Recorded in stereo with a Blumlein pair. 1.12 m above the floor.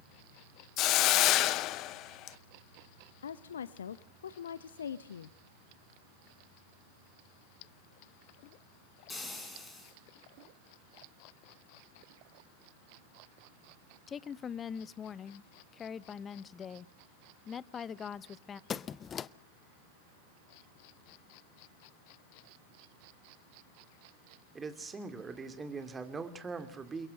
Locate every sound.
0.8 s a hiss: 35° left, 0.9 m
3.2 s a woman speaking: 70° left, 0.8 m
9.1 s frying: 5° left, 8 m
14.1 s a woman speaking: 20° left, 0.7 m
18.7 s a squeak: 20° left, 0.7 m
24.6 s a man speaking: 15° right, 2.5 m